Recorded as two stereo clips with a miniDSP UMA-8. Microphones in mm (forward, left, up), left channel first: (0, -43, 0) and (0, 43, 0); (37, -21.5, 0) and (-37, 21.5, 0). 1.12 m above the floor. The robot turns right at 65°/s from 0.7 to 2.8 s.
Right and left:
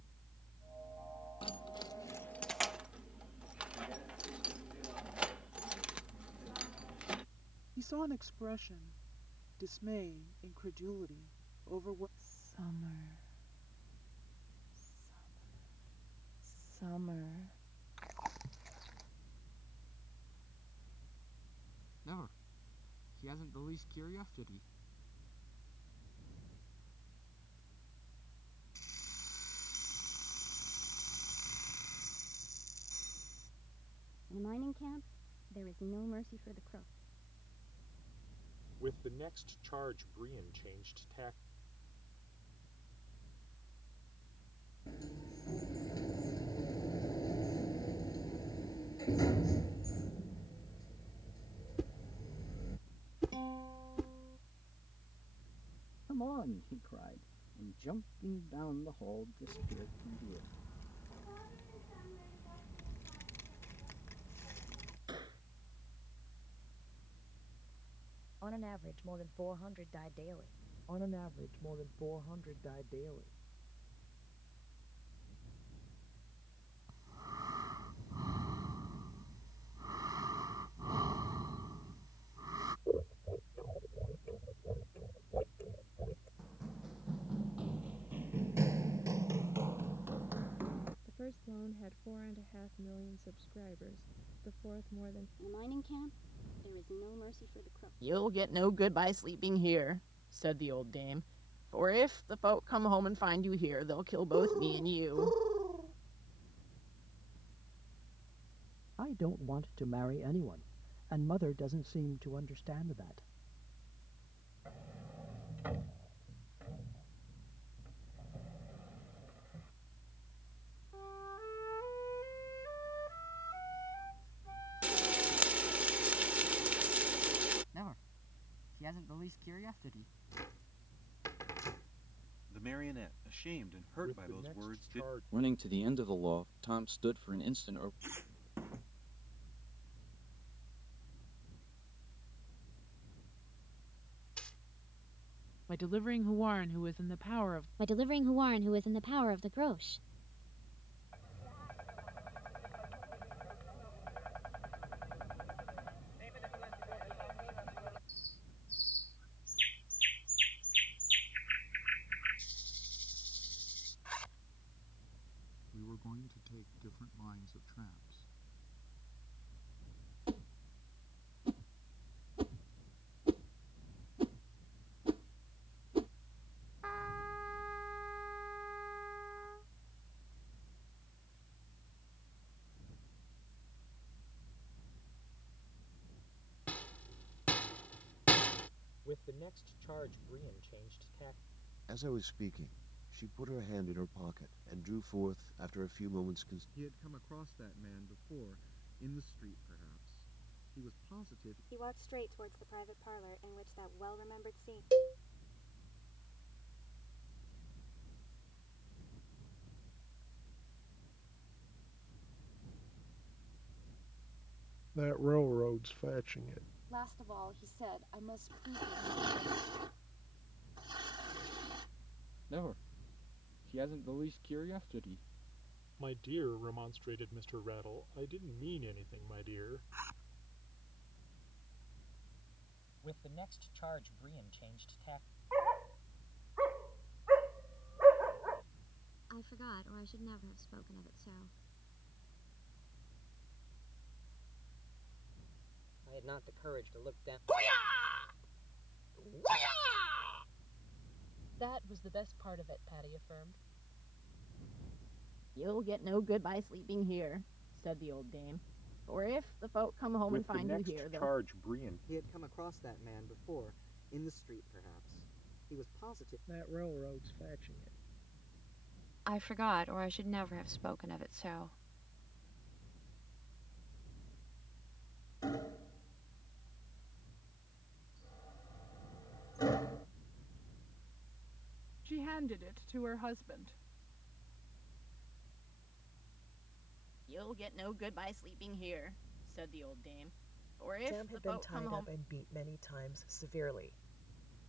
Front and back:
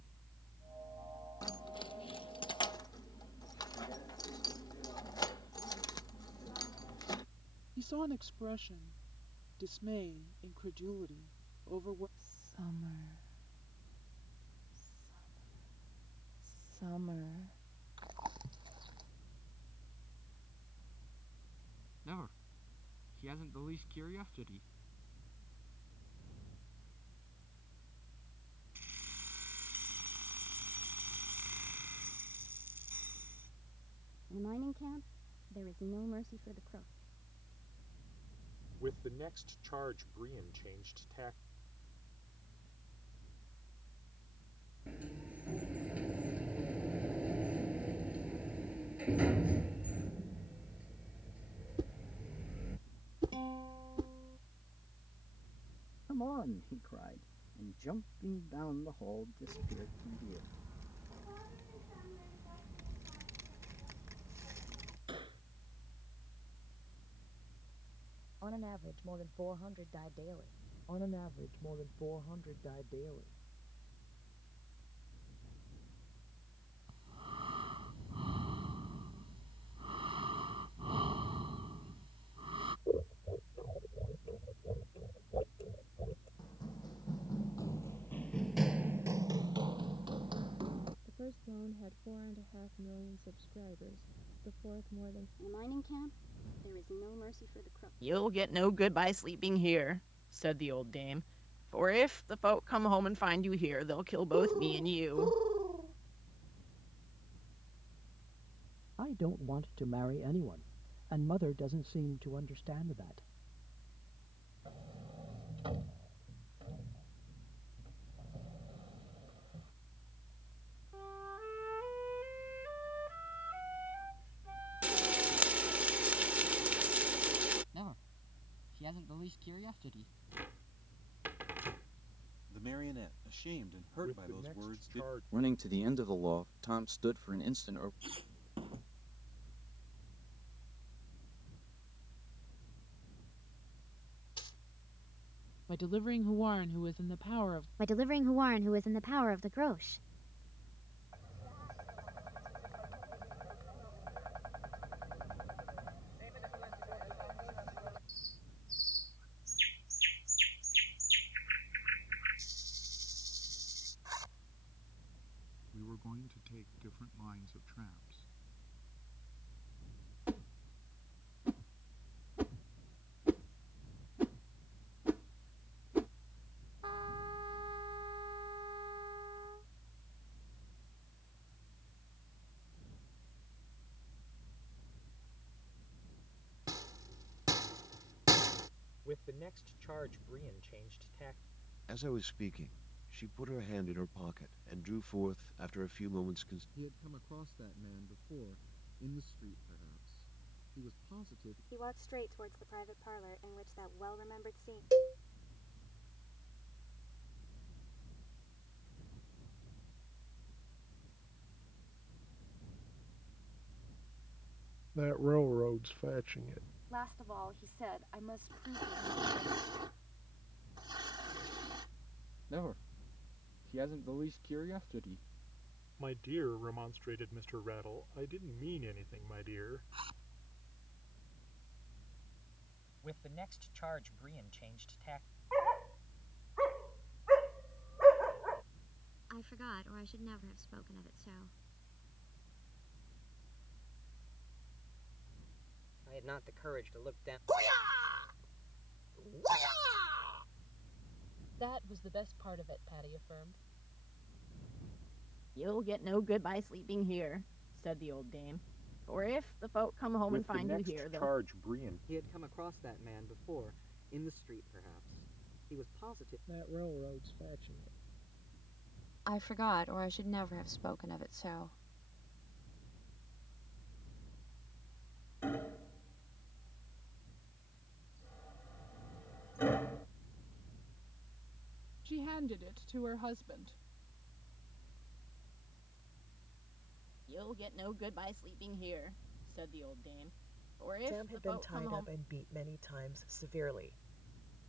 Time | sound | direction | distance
1.4 | keys jangling | 80° right | ?
7.8 | a woman speaking | 140° left | ?
12.2 | whispering | 145° left | ?
18.0 | chewing | 175° left | ?
22.1 | a man speaking | 140° right | ?
28.8 | keys jangling | 145° right | ?
34.3 | a woman speaking | 165° right | ?
38.8 | a man speaking | 115° left | ?
44.9 | a sliding door | 135° right | ?
51.8 | a whoosh | 175° left | ?
53.3 | a guitar | 125° left | ?
56.1 | a man speaking | 80° right | ?
59.5 | a child speaking | 155° right | ?
65.1 | a gunshot | 125° left | ?
68.4 | a woman speaking | straight behind | ?
70.9 | a woman speaking | 25° right | ?
76.9 | breathing | 135° left | ?
82.9 | scissors | 30° right | ?
86.4 | running footsteps | straight ahead | ?
91.0 | a woman speaking | straight behind | ?
95.4 | a woman speaking | 75° right | ?
98.0 | a man speaking | 65° left | ?
104.3 | a bird | 125° left | ?
109.0 | a man speaking | 135° left | ?
114.7 | a sliding door | 160° left | ?
120.9 | a flute | 140° right | ?
124.8 | frying | 115° left | ?
127.7 | a man speaking | 150° left | ?
130.3 | a cupboard door | 145° right | ?
132.5 | a man speaking | 160° left | ?
134.0 | a man speaking | 110° left | ?
135.3 | a man speaking | 105° left | ?
138.0 | a squeak | 150° left | ?
144.4 | a dropped coin | 15° right | ?
145.7 | a woman speaking | 15° right | ?
147.8 | a woman speaking | 85° left | ?
151.1 | tapping | 165° right | ?
158.1 | a bird | 160° right | ?
164.1 | a zipper | 170° right | ?
165.7 | a man speaking | 135° right | ?
170.3 | a whoosh | 75° left | ?
176.8 | a trumpet | 170° left | ?
186.7 | a rattle | 165° right | ?
189.1 | a man speaking | 110° right | ?
191.9 | a man speaking | 50° left | ?
196.8 | a man speaking | 165° left | ?
201.7 | a woman speaking | 70° right | ?
204.9 | a cowbell | 110° left | ?
214.9 | a man speaking | 160° right | ?
216.9 | a woman speaking | 75° left | ?
218.5 | tearing paper | 115° left | ?
222.5 | a man speaking | 105° left | ?
226.0 | a man speaking | 85° left | ?
229.9 | a zipper | 150° left | ?
233.0 | a man speaking | 115° right | ?
235.5 | a dog barking | 60° left | ?
239.3 | a woman speaking | 130° right | ?
246.1 | a man speaking | 65° left | ?
247.5 | a shout | 165° right | ?
251.6 | a woman speaking | 120° left | ?
255.6 | a man speaking | 50° left | ?
260.3 | a man speaking | 155° right | ?
262.1 | a man speaking | 145° right | ?
266.5 | a man speaking | 165° left | ?
269.3 | a woman speaking | 10° left | ?
275.4 | hammering | 85° right | ?
282.1 | a woman speaking | 155° left | ?
287.3 | a man speaking | 175° left | ?
291.1 | a woman speaking | 150° right | ?